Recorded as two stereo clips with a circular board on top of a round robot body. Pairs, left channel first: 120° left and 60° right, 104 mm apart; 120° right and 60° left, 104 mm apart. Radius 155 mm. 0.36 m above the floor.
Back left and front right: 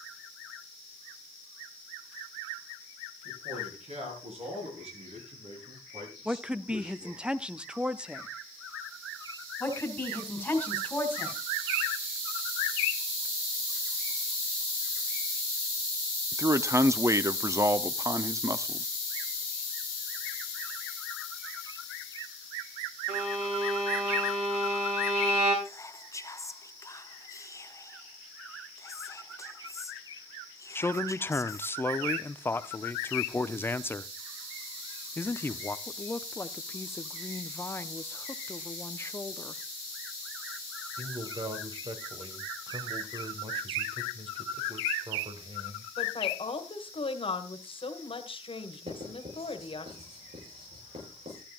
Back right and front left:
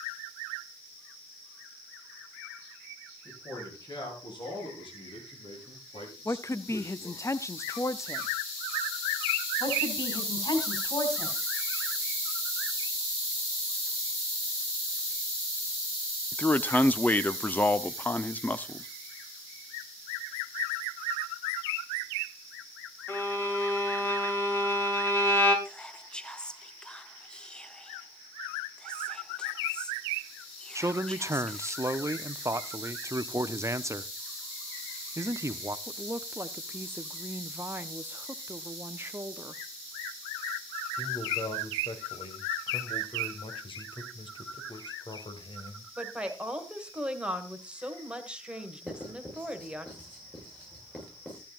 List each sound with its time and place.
3.2 s a man speaking: 65° right, 7.5 m; by 7.2 s 95° right, 10 m
6.2 s a woman speaking: 130° right, 0.8 m
9.6 s a woman speaking: 160° right, 3.5 m
16.3 s a man speaking: 65° right, 0.9 m
23.1 s a violin: 50° right, 5 m
25.6 s whispering: 165° left, 1.1 m
30.8 s a man speaking: 80° left, 0.9 m
35.9 s a woman speaking: 95° left, 0.9 m
41.0 s a man speaking: 90° right, 2.5 m
46.0 s a woman speaking: 140° left, 2 m
48.9 s writing: 40° right, 9 m